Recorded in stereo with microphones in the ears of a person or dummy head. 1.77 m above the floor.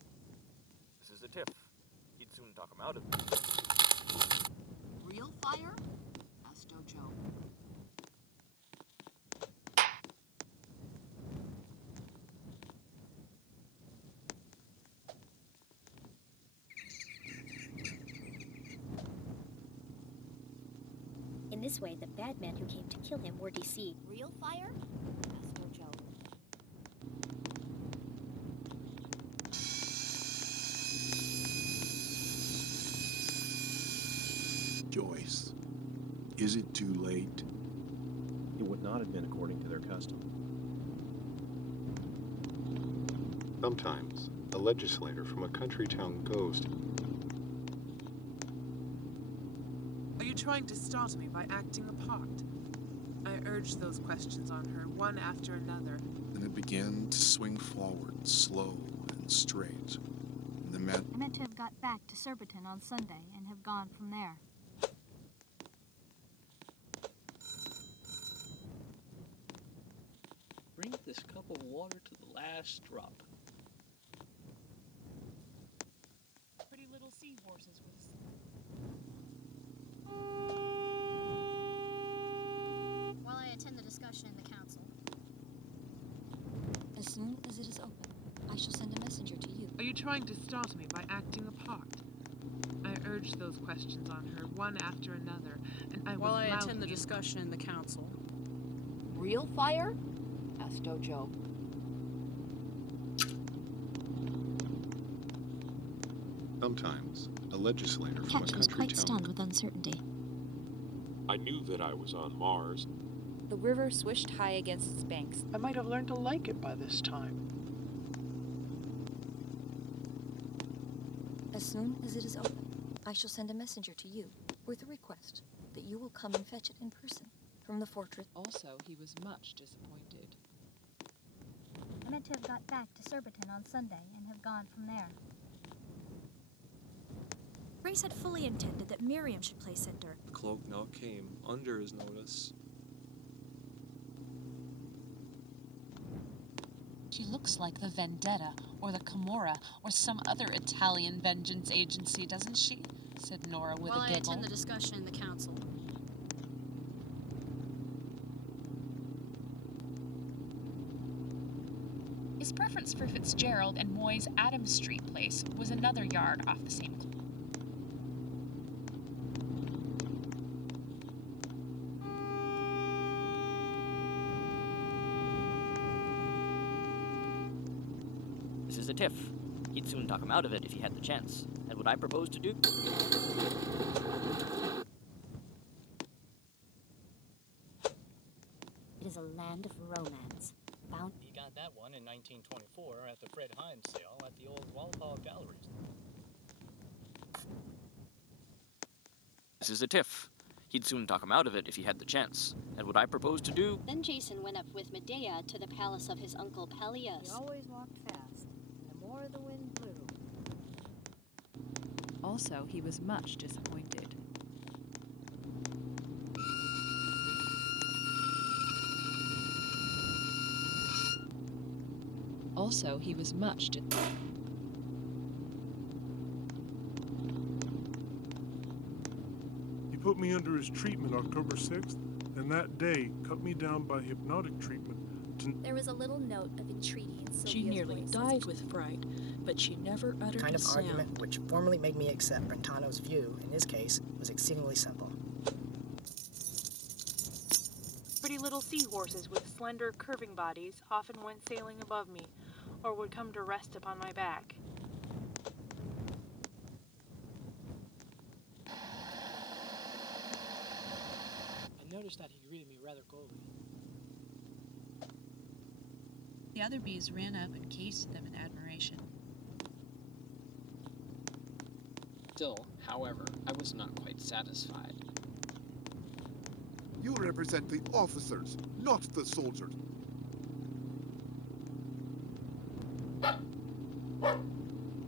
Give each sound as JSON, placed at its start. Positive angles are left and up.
{"t": 1.0, "sound": "a man speaking", "side_deg": -20}
{"t": 3.1, "sound": "tearing paper", "side_deg": -20}
{"t": 5.0, "sound": "a woman speaking", "side_deg": 90}
{"t": 9.8, "sound": "a gunshot", "side_deg": -40}
{"t": 16.7, "sound": "a bird", "side_deg": 65}
{"t": 21.5, "sound": "a woman speaking", "side_deg": 10}
{"t": 24.0, "sound": "a woman speaking", "side_deg": -35}
{"t": 29.5, "sound": "sawing", "side_deg": -55}
{"t": 34.9, "sound": "a man speaking", "side_deg": -60}
{"t": 38.6, "sound": "a man speaking", "side_deg": -35}
{"t": 43.6, "sound": "a man speaking", "side_deg": 15}
{"t": 50.2, "sound": "a woman speaking", "side_deg": -75}
{"t": 56.3, "sound": "a man speaking", "side_deg": 70}
{"t": 61.1, "sound": "a woman speaking", "side_deg": -15}
{"t": 67.4, "sound": "a phone ringing", "side_deg": -15}
{"t": 70.8, "sound": "a man speaking", "side_deg": 45}
{"t": 76.7, "sound": "a woman speaking", "side_deg": -50}
{"t": 80.1, "sound": "a violin", "side_deg": -25}
{"t": 83.2, "sound": "a woman speaking", "side_deg": 85}
{"t": 87.0, "sound": "a woman speaking", "side_deg": -25}
{"t": 89.8, "sound": "a woman speaking", "side_deg": -10}
{"t": 96.2, "sound": "a woman speaking", "side_deg": 55}
{"t": 99.2, "sound": "a woman speaking", "side_deg": 15}
{"t": 103.2, "sound": "a splash", "side_deg": 80}
{"t": 106.6, "sound": "a man speaking", "side_deg": -65}
{"t": 108.3, "sound": "a woman speaking", "side_deg": -25}
{"t": 111.3, "sound": "a man speaking", "side_deg": -30}
{"t": 113.5, "sound": "a woman speaking", "side_deg": -35}
{"t": 115.5, "sound": "a woman speaking", "side_deg": -5}
{"t": 121.5, "sound": "a woman speaking", "side_deg": 20}
{"t": 128.3, "sound": "a woman speaking", "side_deg": -25}
{"t": 132.1, "sound": "a woman speaking", "side_deg": 70}
{"t": 137.8, "sound": "a woman speaking", "side_deg": -70}
{"t": 140.3, "sound": "a man speaking", "side_deg": -65}
{"t": 147.1, "sound": "a woman speaking", "side_deg": -25}
{"t": 153.8, "sound": "a woman speaking", "side_deg": -80}
{"t": 162.4, "sound": "a woman speaking", "side_deg": 50}
{"t": 172.0, "sound": "a violin", "side_deg": 80}
{"t": 178.7, "sound": "a man speaking", "side_deg": 45}
{"t": 182.6, "sound": "a bell", "side_deg": -20}
{"t": 189.0, "sound": "a woman speaking", "side_deg": 40}
{"t": 191.2, "sound": "a man speaking", "side_deg": -40}
{"t": 197.3, "sound": "a drawer", "side_deg": -15}
{"t": 199.6, "sound": "a man speaking", "side_deg": 70}
{"t": 203.9, "sound": "a woman speaking", "side_deg": 35}
{"t": 207.2, "sound": "a woman speaking", "side_deg": -15}
{"t": 212.2, "sound": "a woman speaking", "side_deg": 45}
{"t": 216.4, "sound": "a violin", "side_deg": 60}
{"t": 222.6, "sound": "a woman speaking", "side_deg": -35}
{"t": 223.9, "sound": "a gunshot", "side_deg": -45}
{"t": 229.9, "sound": "a man speaking", "side_deg": 50}
{"t": 235.6, "sound": "a woman speaking", "side_deg": -45}
{"t": 237.5, "sound": "a woman speaking", "side_deg": 65}
{"t": 240.4, "sound": "a man speaking", "side_deg": -80}
{"t": 246.1, "sound": "keys jangling", "side_deg": -65}
{"t": 248.2, "sound": "a woman speaking", "side_deg": 5}
{"t": 258.7, "sound": "boiling", "side_deg": -20}
{"t": 261.8, "sound": "a man speaking", "side_deg": -30}
{"t": 266.6, "sound": "a woman speaking", "side_deg": -50}
{"t": 272.4, "sound": "a man speaking", "side_deg": 25}
{"t": 277.0, "sound": "a man speaking", "side_deg": -55}
{"t": 283.2, "sound": "a dog barking", "side_deg": 30}